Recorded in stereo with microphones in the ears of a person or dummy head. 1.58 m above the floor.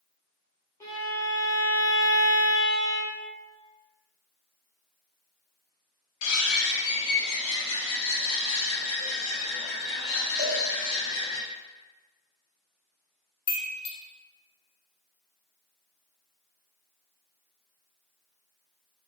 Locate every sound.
0.8 s a violin: 25° left (ahead or behind), 1.2 m
6.2 s a bird: 85° left, 1.0 m
10.4 s a cowbell: 50° right (ahead or behind), 1.4 m
13.5 s a chime: 70° left (ahead or behind), 1.0 m